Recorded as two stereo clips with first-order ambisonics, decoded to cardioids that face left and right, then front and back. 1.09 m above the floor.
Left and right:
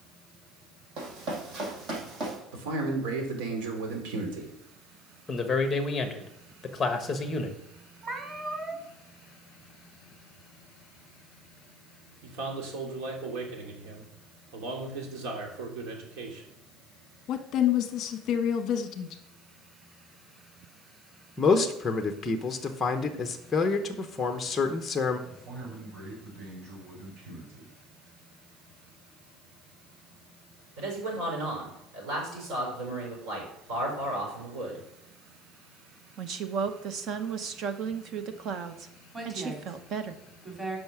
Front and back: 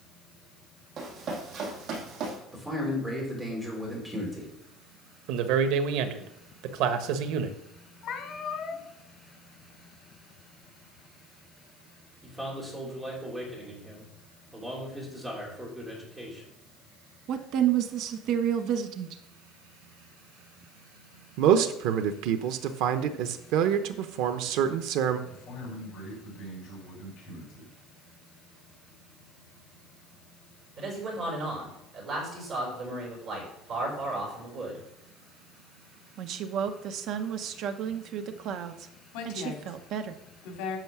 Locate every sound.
1.0 s running footsteps: 125° right, 3 m; by 2.4 s 145° right, 3.5 m
2.5 s a man speaking: 95° right, 3 m
5.3 s a man speaking: 165° left, 1.1 m
8.0 s a cat meowing: 30° right, 1.3 m
12.2 s a man speaking: 100° right, 3 m
17.3 s a woman speaking: 135° left, 0.9 m
21.4 s a man speaking: 165° left, 0.7 m
25.3 s a man speaking: 65° right, 6 m
30.8 s a man speaking: 125° right, 5 m
36.2 s a woman speaking: 140° right, 0.9 m
39.1 s a woman speaking: 15° right, 2.5 m